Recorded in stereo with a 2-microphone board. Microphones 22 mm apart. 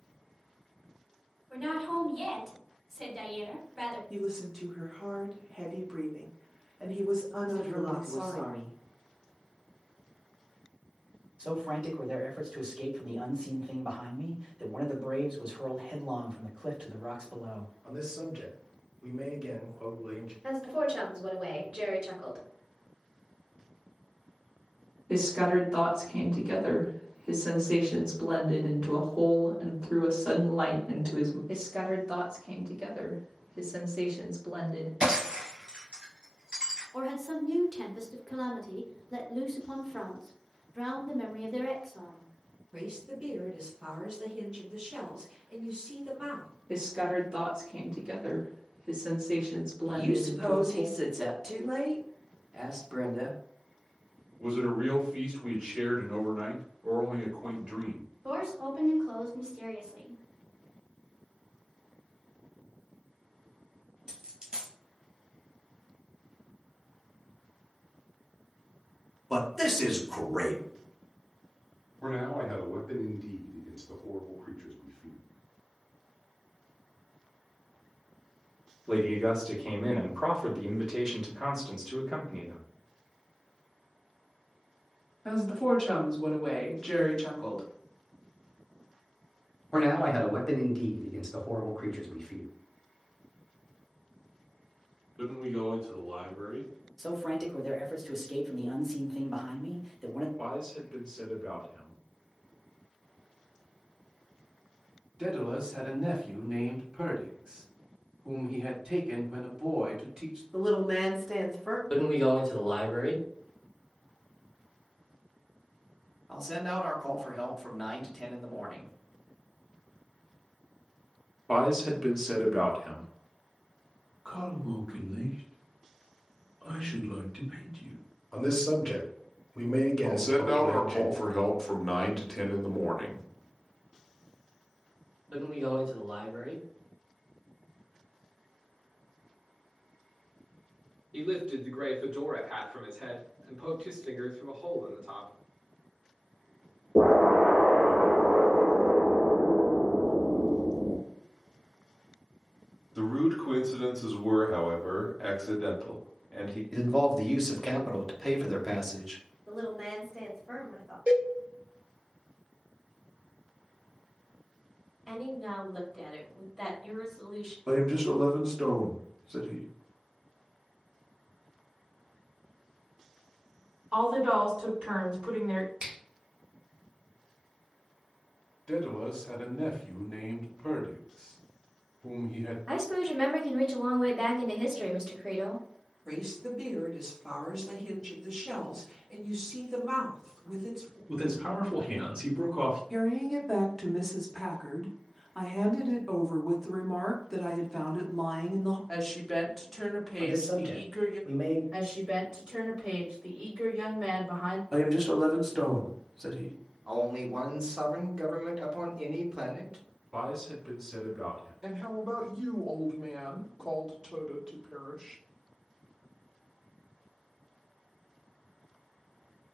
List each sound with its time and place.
1.5 s a woman speaking: 5° right (ahead or behind), 1.2 m
4.1 s a woman speaking: 20° right (ahead or behind), 0.6 m
7.4 s a man speaking: 25° right (ahead or behind), 1.0 m
11.4 s a man speaking: 50° right (ahead or behind), 1.8 m
17.8 s a man speaking: 25° right (ahead or behind), 0.8 m
20.4 s a woman speaking: 45° right (ahead or behind), 1.2 m
25.1 s a woman speaking: 45° right (ahead or behind), 1.8 m
31.5 s a woman speaking: 35° right (ahead or behind), 0.9 m
35.0 s breaking glass: 55° right (ahead or behind), 1.9 m
36.9 s a woman speaking: 15° left (ahead or behind), 0.7 m
42.7 s a woman speaking: 40° right (ahead or behind), 1.3 m
46.7 s a woman speaking: 35° right (ahead or behind), 1.7 m
49.9 s a woman speaking: 15° right (ahead or behind), 0.8 m
54.4 s a man speaking: 55° right (ahead or behind), 1.7 m
58.2 s a woman speaking: 75° right (ahead or behind), 2.0 m
64.1 s a dropped coin: 55° right (ahead or behind), 1.4 m
69.3 s a man speaking: centre (ahead or behind), 0.6 m
72.0 s a man speaking: 25° left (ahead or behind), 1.0 m
78.9 s a man speaking: 25° right (ahead or behind), 0.8 m
85.2 s a woman speaking: 30° left (ahead or behind), 1.1 m
89.7 s a man speaking: 20° left (ahead or behind), 0.7 m
95.2 s a man speaking: 40° right (ahead or behind), 1.1 m
97.0 s a man speaking: 5° right (ahead or behind), 0.7 m
100.4 s a man speaking: 30° right (ahead or behind), 1.5 m
105.2 s a man speaking: 40° right (ahead or behind), 1.5 m
110.5 s a woman speaking: centre (ahead or behind), 0.8 m
111.9 s a man speaking: 20° left (ahead or behind), 0.8 m
116.3 s a man speaking: centre (ahead or behind), 0.8 m
121.5 s a man speaking: 15° right (ahead or behind), 0.6 m
124.2 s a man speaking: 25° right (ahead or behind), 1.0 m
128.3 s a man speaking: 30° left (ahead or behind), 0.7 m
130.0 s a man speaking: 20° left (ahead or behind), 0.6 m
135.3 s a man speaking: 70° right (ahead or behind), 1.8 m
141.1 s a man speaking: 45° right (ahead or behind), 1.8 m
146.9 s an explosion: 65° right (ahead or behind), 1.2 m
152.9 s a man speaking: 25° left (ahead or behind), 1.1 m
156.7 s a man speaking: 5° left (ahead or behind), 0.7 m
159.5 s a woman speaking: centre (ahead or behind), 1.0 m
161.1 s a cowbell: 65° right (ahead or behind), 0.7 m
165.1 s a woman speaking: 15° right (ahead or behind), 1.2 m
167.7 s a man speaking: 15° right (ahead or behind), 0.7 m
173.9 s a woman speaking: 55° right (ahead or behind), 1.9 m
175.8 s a finger snap: 45° right (ahead or behind), 0.7 m
178.7 s a man speaking: 35° left (ahead or behind), 0.7 m
182.7 s a woman speaking: 20° right (ahead or behind), 0.8 m
186.1 s a woman speaking: 20° right (ahead or behind), 1.1 m
191.1 s a man speaking: 45° right (ahead or behind), 1.7 m
192.9 s a woman speaking: 10° left (ahead or behind), 0.6 m
198.9 s a woman speaking: 5° left (ahead or behind), 0.8 m
200.2 s a man speaking: 45° right (ahead or behind), 1.7 m
201.7 s a woman speaking: 50° right (ahead or behind), 1.7 m
204.7 s a man speaking: 5° right (ahead or behind), 0.8 m
206.9 s a man speaking: 35° right (ahead or behind), 0.8 m
210.1 s a man speaking: centre (ahead or behind), 1.6 m
211.6 s a woman speaking: 25° right (ahead or behind), 0.9 m